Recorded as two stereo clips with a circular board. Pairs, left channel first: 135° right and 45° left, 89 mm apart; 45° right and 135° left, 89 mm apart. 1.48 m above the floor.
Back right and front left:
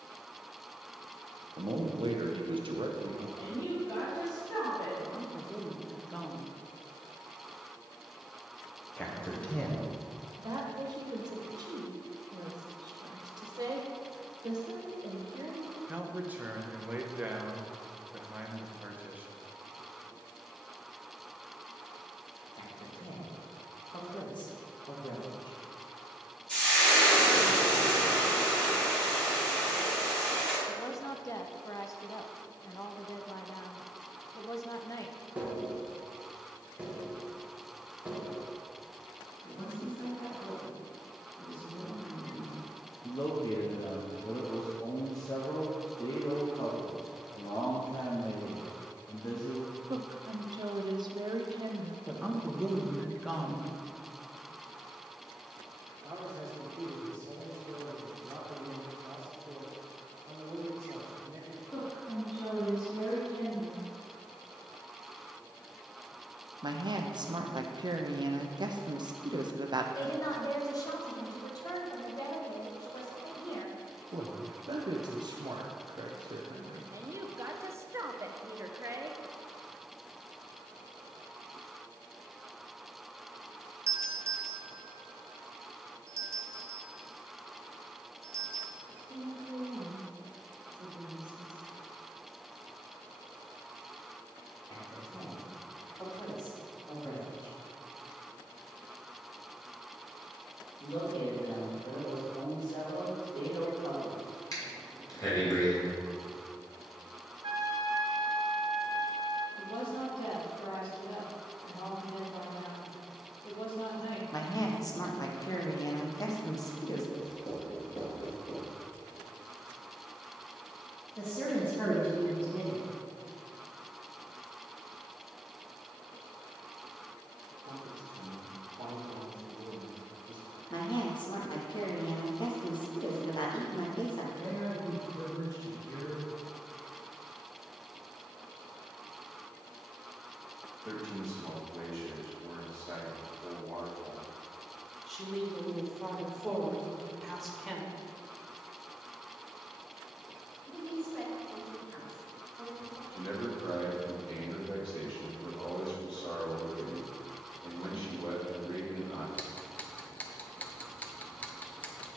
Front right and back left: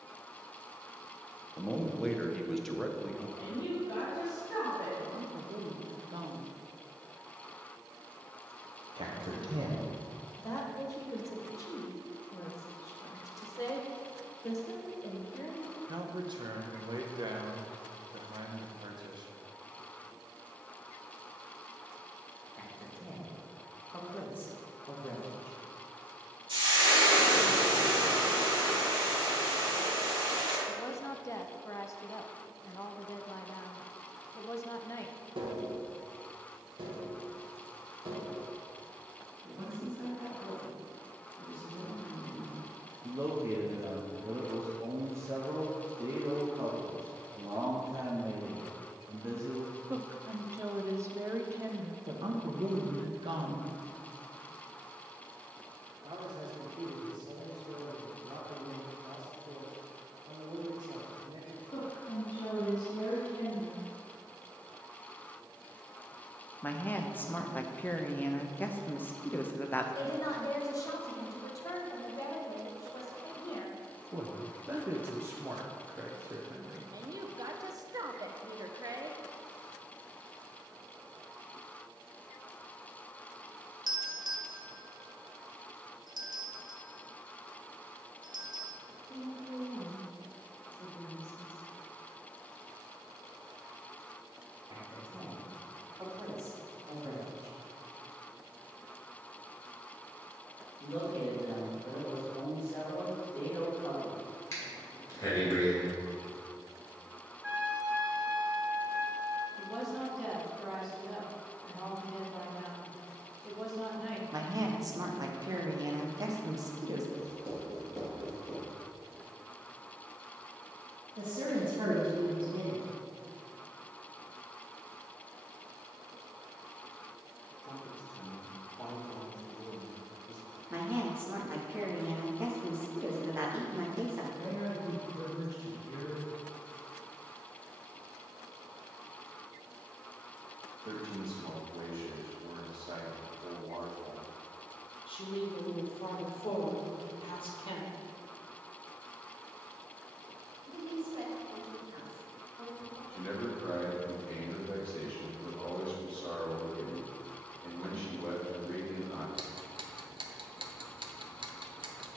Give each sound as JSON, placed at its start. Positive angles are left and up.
{"t": 1.6, "sound": "a man speaking", "azimuth_deg": 40, "distance_m": 0.8}
{"t": 3.4, "sound": "a woman speaking", "azimuth_deg": -95, "distance_m": 3.0}
{"t": 5.0, "sound": "a woman speaking", "azimuth_deg": 155, "distance_m": 0.7}
{"t": 9.0, "sound": "a man speaking", "azimuth_deg": 150, "distance_m": 1.0}
{"t": 10.4, "sound": "a woman speaking", "azimuth_deg": 5, "distance_m": 1.3}
{"t": 15.9, "sound": "a man speaking", "azimuth_deg": 115, "distance_m": 0.8}
{"t": 22.5, "sound": "a man speaking", "azimuth_deg": -110, "distance_m": 1.4}
{"t": 26.5, "sound": "frying", "azimuth_deg": 145, "distance_m": 2.5}
{"t": 30.7, "sound": "a woman speaking", "azimuth_deg": -95, "distance_m": 0.6}
{"t": 35.4, "sound": "tapping", "azimuth_deg": 120, "distance_m": 1.0}
{"t": 39.4, "sound": "a woman speaking", "azimuth_deg": -165, "distance_m": 3.0}
{"t": 43.0, "sound": "a man speaking", "azimuth_deg": -170, "distance_m": 0.9}
{"t": 49.8, "sound": "a woman speaking", "azimuth_deg": 80, "distance_m": 0.6}
{"t": 52.1, "sound": "a woman speaking", "azimuth_deg": 135, "distance_m": 1.1}
{"t": 56.0, "sound": "a man speaking", "azimuth_deg": 110, "distance_m": 1.5}
{"t": 61.7, "sound": "a woman speaking", "azimuth_deg": -85, "distance_m": 2.0}
{"t": 66.6, "sound": "a woman speaking", "azimuth_deg": 20, "distance_m": 0.7}
{"t": 70.0, "sound": "a woman speaking", "azimuth_deg": -95, "distance_m": 1.3}
{"t": 74.1, "sound": "a man speaking", "azimuth_deg": 70, "distance_m": 0.6}
{"t": 76.9, "sound": "a woman speaking", "azimuth_deg": 95, "distance_m": 0.7}
{"t": 83.9, "sound": "a doorbell", "azimuth_deg": 100, "distance_m": 0.8}
{"t": 89.1, "sound": "a woman speaking", "azimuth_deg": 75, "distance_m": 1.4}
{"t": 94.7, "sound": "a man speaking", "azimuth_deg": -175, "distance_m": 2.5}
{"t": 100.8, "sound": "a man speaking", "azimuth_deg": -110, "distance_m": 2.5}
{"t": 104.5, "sound": "breathing", "azimuth_deg": -95, "distance_m": 2.5}
{"t": 107.4, "sound": "a trumpet", "azimuth_deg": 60, "distance_m": 1.6}
{"t": 109.6, "sound": "a woman speaking", "azimuth_deg": -140, "distance_m": 2.0}
{"t": 114.3, "sound": "a woman speaking", "azimuth_deg": 180, "distance_m": 1.0}
{"t": 117.2, "sound": "writing", "azimuth_deg": -140, "distance_m": 3.0}
{"t": 121.2, "sound": "a woman speaking", "azimuth_deg": 155, "distance_m": 1.5}
{"t": 127.6, "sound": "a man speaking", "azimuth_deg": 25, "distance_m": 1.4}
{"t": 130.7, "sound": "a woman speaking", "azimuth_deg": -160, "distance_m": 1.6}
{"t": 134.3, "sound": "a man speaking", "azimuth_deg": -90, "distance_m": 2.5}
{"t": 140.8, "sound": "a man speaking", "azimuth_deg": 140, "distance_m": 1.5}
{"t": 145.1, "sound": "a woman speaking", "azimuth_deg": -45, "distance_m": 1.4}
{"t": 150.6, "sound": "a woman speaking", "azimuth_deg": 145, "distance_m": 3.0}
{"t": 153.1, "sound": "a man speaking", "azimuth_deg": -120, "distance_m": 3.0}
{"t": 159.3, "sound": "ticking", "azimuth_deg": 155, "distance_m": 0.6}